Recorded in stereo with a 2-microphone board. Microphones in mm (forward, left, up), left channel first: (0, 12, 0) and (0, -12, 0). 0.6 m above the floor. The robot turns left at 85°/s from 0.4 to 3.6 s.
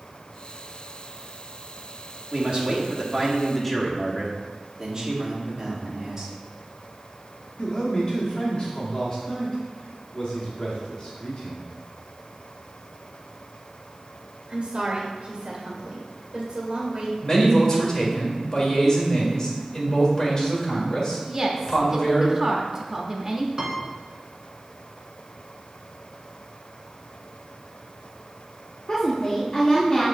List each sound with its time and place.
2.3 s a man speaking: 85° right, 1.2 m; by 4.3 s 170° left, 1.2 m
4.8 s a man speaking: 25° right (ahead or behind), 1.9 m
7.6 s a man speaking: 35° left (ahead or behind), 1.3 m
14.5 s a woman speaking: 55° right (ahead or behind), 2.0 m
17.2 s a man speaking: 30° left (ahead or behind), 1.9 m
21.2 s a woman speaking: 25° right (ahead or behind), 0.9 m
23.6 s a piano: 30° right (ahead or behind), 1.6 m
28.9 s a woman speaking: 35° left (ahead or behind), 1.0 m